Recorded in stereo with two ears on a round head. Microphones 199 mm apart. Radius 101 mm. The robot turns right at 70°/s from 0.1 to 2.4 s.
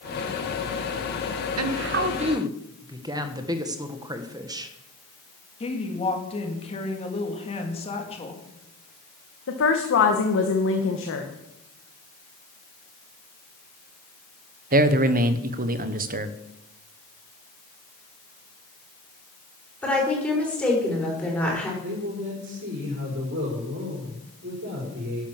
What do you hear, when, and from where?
1.6 s a woman speaking: 75° right, 1.2 m; by 4.7 s 15° right, 1.2 m
5.6 s a woman speaking: 30° left (ahead or behind), 3 m
9.5 s a woman speaking: 65° left (ahead or behind), 1.8 m
14.7 s a man speaking: 40° right (ahead or behind), 1.2 m
19.8 s a woman speaking: 5° left (ahead or behind), 6.5 m
21.8 s a man speaking: 50° right (ahead or behind), 5 m